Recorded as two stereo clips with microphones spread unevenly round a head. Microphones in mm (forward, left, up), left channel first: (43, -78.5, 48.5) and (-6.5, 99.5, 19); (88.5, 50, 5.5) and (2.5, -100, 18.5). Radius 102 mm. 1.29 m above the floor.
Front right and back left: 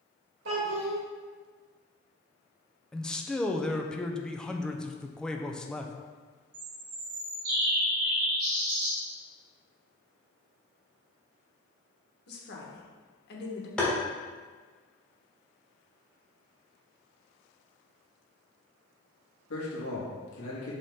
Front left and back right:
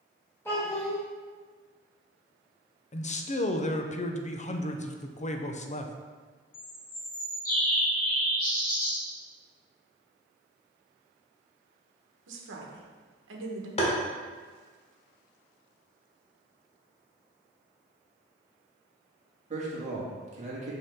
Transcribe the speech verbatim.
And still there appeared to be hundreds of the Quabos left. It was Friday, and in the department. First of all, Connecticut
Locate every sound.
0.5 s a child speaking: 140° left, 1.2 m
2.9 s a man speaking: 15° left, 0.7 m
6.5 s a bird: 115° left, 2 m
12.3 s a woman speaking: 115° right, 1.3 m
13.8 s tapping: 5° left, 1.6 m
19.5 s a man speaking: 70° right, 2.5 m